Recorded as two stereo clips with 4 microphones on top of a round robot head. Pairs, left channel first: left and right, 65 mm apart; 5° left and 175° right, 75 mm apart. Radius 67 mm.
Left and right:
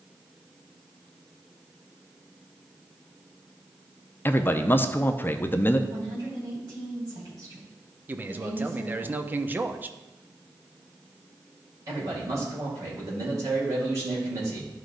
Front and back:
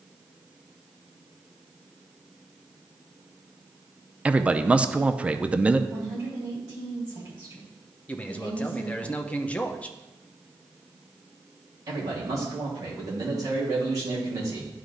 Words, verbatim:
Everybody must cooperate with the military. one hundred eighteen second Street. You may as well tell me there is no King George. Everybody must cooperate with the Military Revolutionary Committee.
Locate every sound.
4.2 s a man speaking: 120° left, 0.6 m
5.9 s a woman speaking: 120° right, 4 m
8.1 s a man speaking: 60° right, 0.7 m
11.9 s a man speaking: 130° right, 3.5 m